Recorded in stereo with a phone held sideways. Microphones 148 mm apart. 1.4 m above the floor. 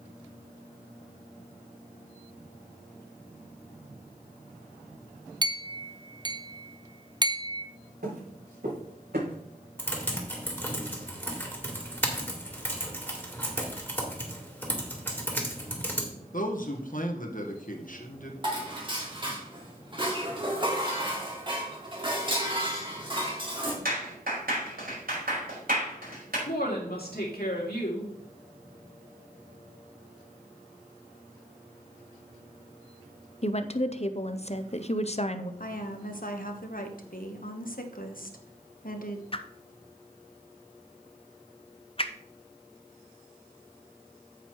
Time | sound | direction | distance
5.4 | a clink | 30° right (ahead or behind) | 0.6 m
8.0 | footsteps | 75° right (ahead or behind) | 5 m
9.8 | typing on a keyboard | 10° left (ahead or behind) | 2.5 m
16.3 | a man speaking | 60° left (ahead or behind) | 1.4 m
18.4 | dishes clattering | 30° right (ahead or behind) | 1.8 m
23.9 | a clap | 70° right (ahead or behind) | 5.5 m
26.5 | a woman speaking | 85° left | 3 m
33.4 | a woman speaking | 45° left (ahead or behind) | 0.6 m
35.6 | a woman speaking | 65° left (ahead or behind) | 1.1 m
39.3 | a whoosh | 35° left (ahead or behind) | 0.5 m